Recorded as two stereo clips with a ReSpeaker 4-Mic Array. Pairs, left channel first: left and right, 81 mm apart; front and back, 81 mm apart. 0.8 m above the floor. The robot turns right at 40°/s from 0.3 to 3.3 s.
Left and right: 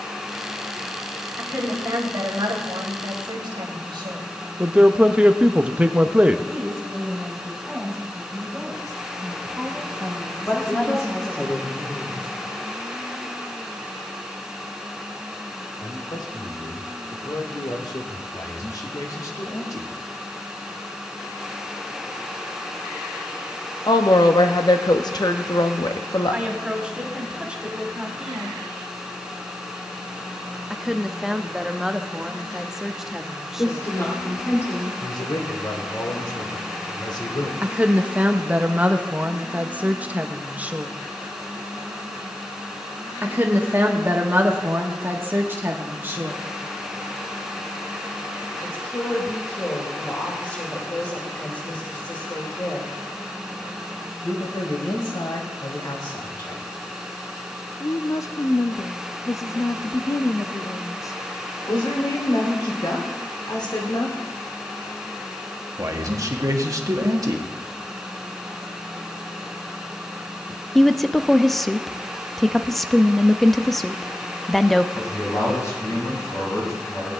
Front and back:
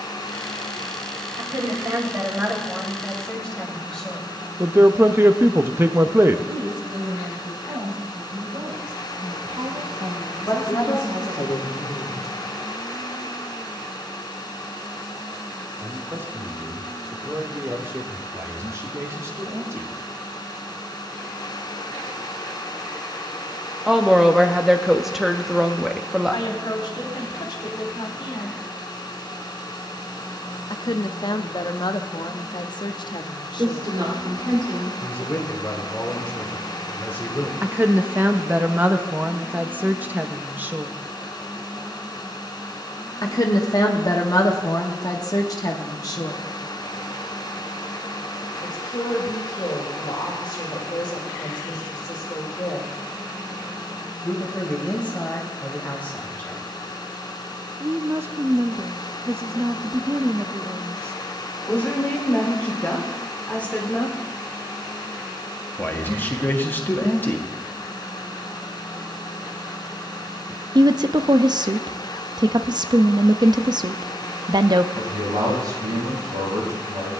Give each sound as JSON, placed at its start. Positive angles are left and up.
{"t": 1.4, "sound": "a woman speaking", "azimuth_deg": -160, "distance_m": 3.0}
{"t": 4.6, "sound": "a man speaking", "azimuth_deg": -150, "distance_m": 0.6}
{"t": 6.5, "sound": "a woman speaking", "azimuth_deg": 180, "distance_m": 5.0}
{"t": 10.5, "sound": "a woman speaking", "azimuth_deg": 30, "distance_m": 1.6}
{"t": 15.8, "sound": "a man speaking", "azimuth_deg": 120, "distance_m": 1.8}
{"t": 18.3, "sound": "a man speaking", "azimuth_deg": 130, "distance_m": 1.9}
{"t": 23.9, "sound": "a woman speaking", "azimuth_deg": 95, "distance_m": 0.8}
{"t": 26.3, "sound": "a woman speaking", "azimuth_deg": -15, "distance_m": 2.0}
{"t": 30.7, "sound": "a woman speaking", "azimuth_deg": -5, "distance_m": 0.8}
{"t": 33.6, "sound": "a woman speaking", "azimuth_deg": 140, "distance_m": 2.0}
{"t": 35.0, "sound": "a man speaking", "azimuth_deg": 65, "distance_m": 2.5}
{"t": 37.6, "sound": "a woman speaking", "azimuth_deg": -135, "distance_m": 0.9}
{"t": 43.2, "sound": "a woman speaking", "azimuth_deg": -30, "distance_m": 1.5}
{"t": 48.6, "sound": "a woman speaking", "azimuth_deg": 45, "distance_m": 2.5}
{"t": 54.2, "sound": "a man speaking", "azimuth_deg": 70, "distance_m": 3.5}
{"t": 57.8, "sound": "a woman speaking", "azimuth_deg": 125, "distance_m": 0.7}
{"t": 61.7, "sound": "a woman speaking", "azimuth_deg": 70, "distance_m": 3.0}
{"t": 65.8, "sound": "a man speaking", "azimuth_deg": -60, "distance_m": 1.6}
{"t": 70.8, "sound": "a woman speaking", "azimuth_deg": 180, "distance_m": 0.6}
{"t": 75.0, "sound": "a man speaking", "azimuth_deg": 140, "distance_m": 6.0}